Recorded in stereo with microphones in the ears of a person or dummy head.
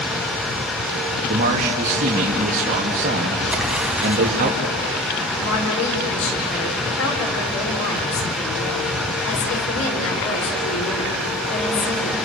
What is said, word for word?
The marsh was steaming in the strong sun, and they felt it. While Marie and Children felt that her own lives had been warm, as if wind and birds of the moon were in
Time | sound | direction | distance
1.3 | a man speaking | 45° right (ahead or behind) | 2.5 m
3.5 | an explosion | 5° right (ahead or behind) | 2.5 m
5.4 | a woman speaking | 80° left | 6.5 m